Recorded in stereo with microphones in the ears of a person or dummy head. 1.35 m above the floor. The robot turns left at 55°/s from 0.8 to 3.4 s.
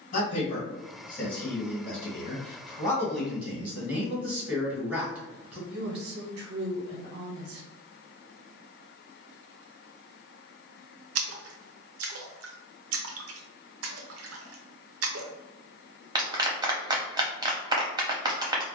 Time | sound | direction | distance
0.1 | a man speaking | 45° left (ahead or behind) | 1.6 m
5.7 | a woman speaking | 65° right (ahead or behind) | 1.2 m
11.2 | a splash | 80° right | 0.6 m
16.1 | a clap | 25° right (ahead or behind) | 0.7 m